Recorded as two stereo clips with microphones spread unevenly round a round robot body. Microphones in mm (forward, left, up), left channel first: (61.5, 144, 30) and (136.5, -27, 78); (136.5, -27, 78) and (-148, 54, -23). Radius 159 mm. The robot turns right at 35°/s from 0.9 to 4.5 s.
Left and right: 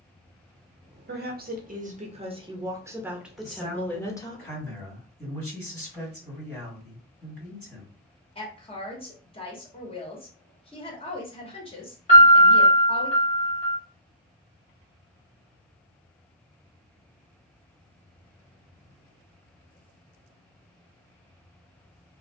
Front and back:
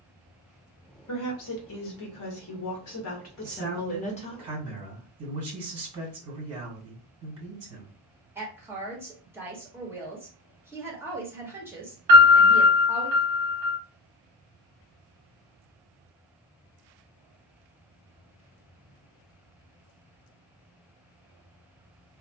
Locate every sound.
1.1 s a woman speaking: 45° right, 1.1 m; by 4.4 s 75° left, 1.1 m
3.4 s a man speaking: 145° left, 2 m; by 7.9 s 175° right, 2 m
8.3 s a woman speaking: 110° left, 1.3 m
12.1 s a piano: 175° left, 1.4 m